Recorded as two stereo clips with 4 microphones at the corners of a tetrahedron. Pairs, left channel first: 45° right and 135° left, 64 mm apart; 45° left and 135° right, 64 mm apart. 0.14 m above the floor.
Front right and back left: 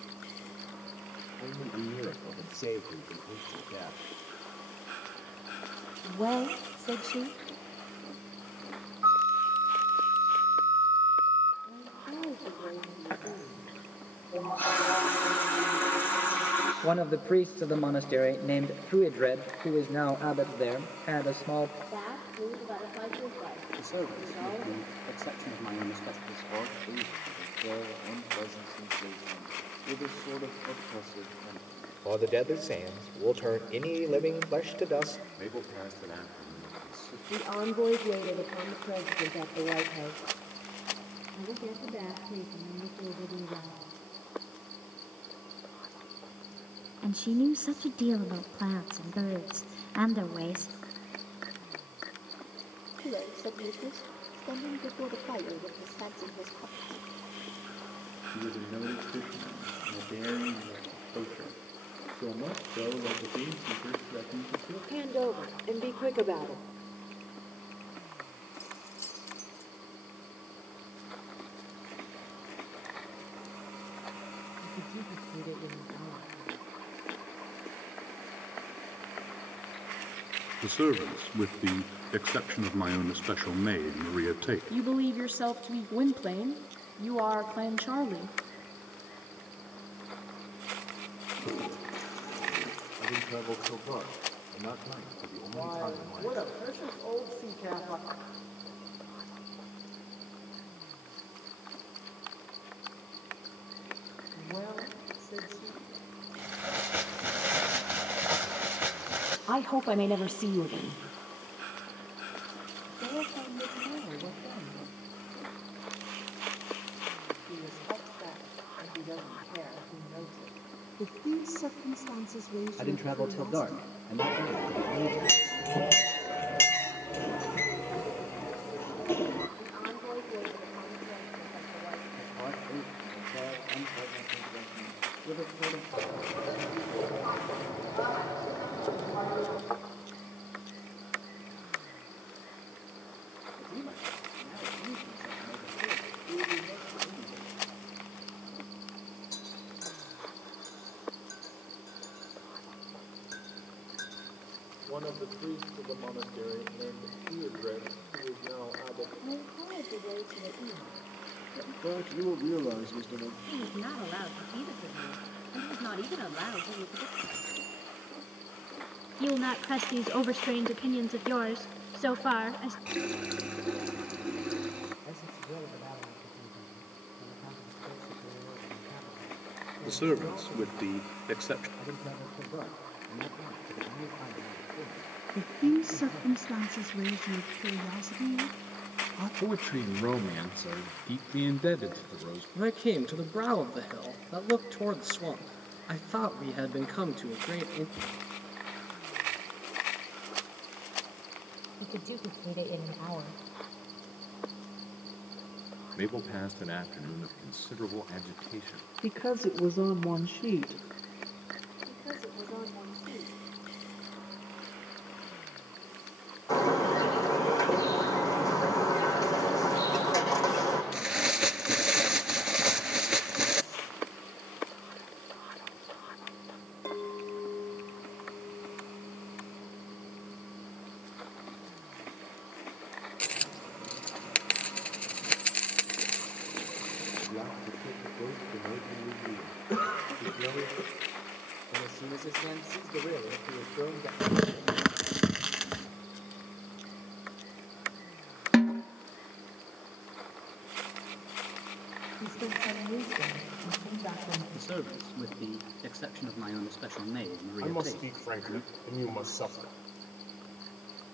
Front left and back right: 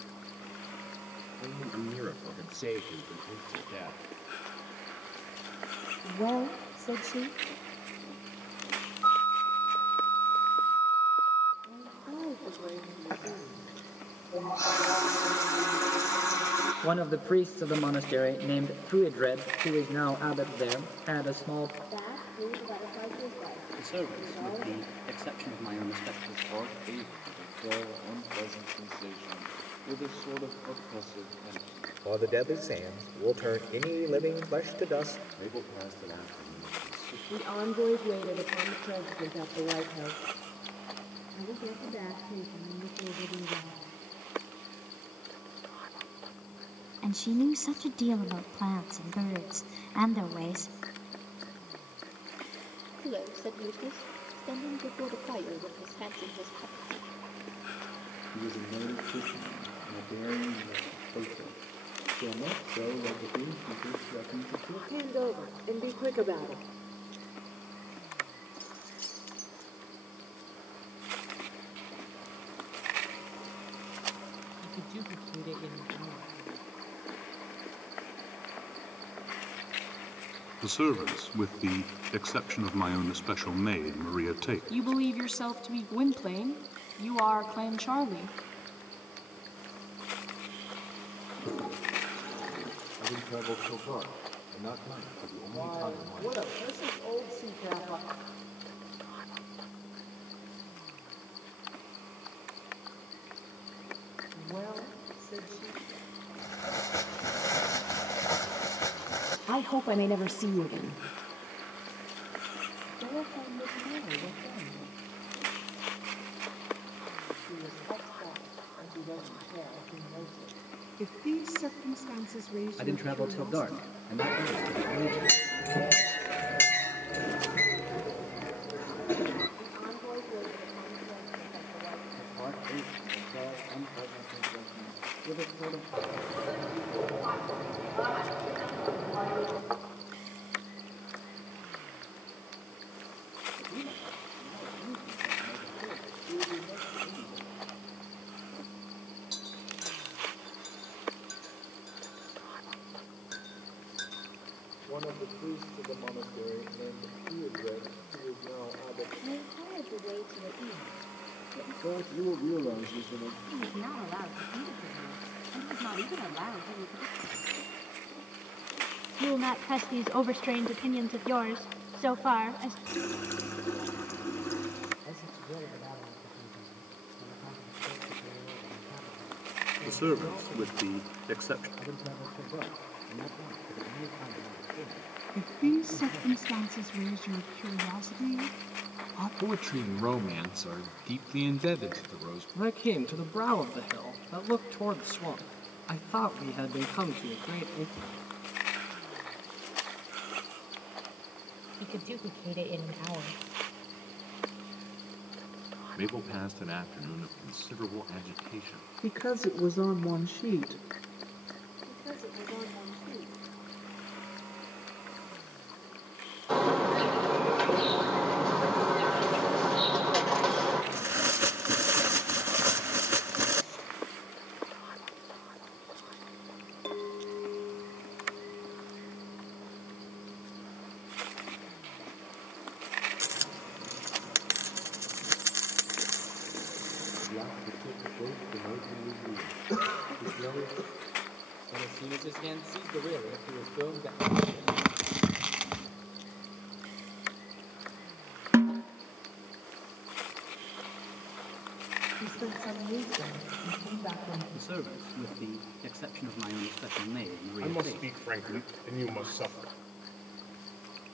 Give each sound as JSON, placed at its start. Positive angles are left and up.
{"t": 1.4, "sound": "a man speaking", "azimuth_deg": -95, "distance_m": 1.9}
{"t": 6.0, "sound": "a woman speaking", "azimuth_deg": 30, "distance_m": 3.5}
{"t": 9.0, "sound": "a flute", "azimuth_deg": 110, "distance_m": 1.0}
{"t": 11.6, "sound": "a woman speaking", "azimuth_deg": -40, "distance_m": 6.5}
{"t": 13.1, "sound": "a running tap", "azimuth_deg": 10, "distance_m": 5.5}
{"t": 16.8, "sound": "a man speaking", "azimuth_deg": 5, "distance_m": 1.7}
{"t": 21.9, "sound": "a woman speaking", "azimuth_deg": 50, "distance_m": 3.0}
{"t": 23.8, "sound": "a man speaking", "azimuth_deg": -50, "distance_m": 4.0}
{"t": 26.3, "sound": "a man speaking", "azimuth_deg": -55, "distance_m": 3.5}
{"t": 32.0, "sound": "a man speaking", "azimuth_deg": -145, "distance_m": 2.0}
{"t": 35.4, "sound": "a man speaking", "azimuth_deg": 30, "distance_m": 6.5}
{"t": 37.3, "sound": "a woman speaking", "azimuth_deg": -20, "distance_m": 2.5}
{"t": 41.3, "sound": "a woman speaking", "azimuth_deg": 75, "distance_m": 3.0}
{"t": 47.0, "sound": "a woman speaking", "azimuth_deg": 150, "distance_m": 1.1}
{"t": 53.0, "sound": "a woman speaking", "azimuth_deg": -60, "distance_m": 3.5}
{"t": 58.3, "sound": "a man speaking", "azimuth_deg": 60, "distance_m": 7.0}
{"t": 64.9, "sound": "a woman speaking", "azimuth_deg": -140, "distance_m": 2.0}
{"t": 68.5, "sound": "keys jangling", "azimuth_deg": -5, "distance_m": 3.0}
{"t": 74.6, "sound": "a woman speaking", "azimuth_deg": -45, "distance_m": 3.0}
{"t": 80.6, "sound": "a man speaking", "azimuth_deg": 140, "distance_m": 1.2}
{"t": 84.7, "sound": "a woman speaking", "azimuth_deg": 120, "distance_m": 1.2}
{"t": 91.4, "sound": "a toilet flushing", "azimuth_deg": -15, "distance_m": 4.5}
{"t": 93.0, "sound": "a man speaking", "azimuth_deg": -5, "distance_m": 6.5}
{"t": 95.5, "sound": "a man speaking", "azimuth_deg": 15, "distance_m": 8.5}
{"t": 98.1, "sound": "a clap", "azimuth_deg": -25, "distance_m": 9.5}
{"t": 104.3, "sound": "a woman speaking", "azimuth_deg": -25, "distance_m": 9.0}
{"t": 106.4, "sound": "tearing paper", "azimuth_deg": 70, "distance_m": 2.5}
{"t": 109.5, "sound": "a woman speaking", "azimuth_deg": 25, "distance_m": 3.0}
{"t": 112.9, "sound": "a woman speaking", "azimuth_deg": -5, "distance_m": 4.5}
{"t": 117.5, "sound": "a woman speaking", "azimuth_deg": 35, "distance_m": 5.0}
{"t": 121.0, "sound": "a woman speaking", "azimuth_deg": -45, "distance_m": 3.5}
{"t": 122.8, "sound": "a man speaking", "azimuth_deg": -5, "distance_m": 3.0}
{"t": 124.2, "sound": "a bell", "azimuth_deg": -5, "distance_m": 1.1}
{"t": 129.6, "sound": "a woman speaking", "azimuth_deg": 25, "distance_m": 7.5}
{"t": 132.2, "sound": "a man speaking", "azimuth_deg": 5, "distance_m": 5.0}
{"t": 135.9, "sound": "a bird", "azimuth_deg": -45, "distance_m": 7.5}
{"t": 139.7, "sound": "a thud", "azimuth_deg": -60, "distance_m": 4.0}
{"t": 143.6, "sound": "a man speaking", "azimuth_deg": 30, "distance_m": 5.5}
{"t": 149.3, "sound": "tapping", "azimuth_deg": -50, "distance_m": 5.0}
{"t": 154.9, "sound": "a man speaking", "azimuth_deg": 55, "distance_m": 3.5}
{"t": 159.2, "sound": "a woman speaking", "azimuth_deg": -25, "distance_m": 4.0}
{"t": 161.8, "sound": "a man speaking", "azimuth_deg": 40, "distance_m": 3.0}
{"t": 163.5, "sound": "a woman speaking", "azimuth_deg": -60, "distance_m": 1.6}
{"t": 167.2, "sound": "a bicycle bell", "azimuth_deg": 25, "distance_m": 9.5}
{"t": 169.2, "sound": "a woman speaking", "azimuth_deg": -130, "distance_m": 1.1}
{"t": 172.9, "sound": "a running tap", "azimuth_deg": 65, "distance_m": 1.3}
{"t": 175.1, "sound": "a man speaking", "azimuth_deg": -5, "distance_m": 8.5}
{"t": 179.8, "sound": "a man speaking", "azimuth_deg": -150, "distance_m": 1.6}
{"t": 181.8, "sound": "a man speaking", "azimuth_deg": -10, "distance_m": 4.0}
{"t": 185.3, "sound": "a woman speaking", "azimuth_deg": 85, "distance_m": 1.2}
{"t": 189.4, "sound": "a man speaking", "azimuth_deg": -60, "distance_m": 1.5}
{"t": 192.6, "sound": "a man speaking", "azimuth_deg": 60, "distance_m": 1.2}
{"t": 198.0, "sound": "a cupboard door", "azimuth_deg": 45, "distance_m": 2.5}
{"t": 201.8, "sound": "a woman speaking", "azimuth_deg": -80, "distance_m": 2.5}
{"t": 206.0, "sound": "a man speaking", "azimuth_deg": -85, "distance_m": 1.6}
{"t": 209.0, "sound": "a woman speaking", "azimuth_deg": 5, "distance_m": 2.0}
{"t": 211.9, "sound": "a woman speaking", "azimuth_deg": -5, "distance_m": 7.5}
{"t": 216.5, "sound": "a bird", "azimuth_deg": -35, "distance_m": 5.0}
{"t": 220.9, "sound": "tearing paper", "azimuth_deg": -150, "distance_m": 1.1}
{"t": 226.8, "sound": "a clink", "azimuth_deg": -15, "distance_m": 3.5}
{"t": 233.2, "sound": "a dropped coin", "azimuth_deg": -110, "distance_m": 0.7}
{"t": 237.2, "sound": "a man speaking", "azimuth_deg": -5, "distance_m": 7.0}
{"t": 239.7, "sound": "a cough", "azimuth_deg": 10, "distance_m": 7.0}
{"t": 241.7, "sound": "a man speaking", "azimuth_deg": -50, "distance_m": 5.0}
{"t": 244.2, "sound": "tearing paper", "azimuth_deg": -165, "distance_m": 0.9}
{"t": 248.5, "sound": "a snare drum", "azimuth_deg": -140, "distance_m": 1.5}
{"t": 252.2, "sound": "a woman speaking", "azimuth_deg": -10, "distance_m": 7.5}
{"t": 254.5, "sound": "a man speaking", "azimuth_deg": -130, "distance_m": 1.4}
{"t": 257.6, "sound": "a man speaking", "azimuth_deg": -75, "distance_m": 3.0}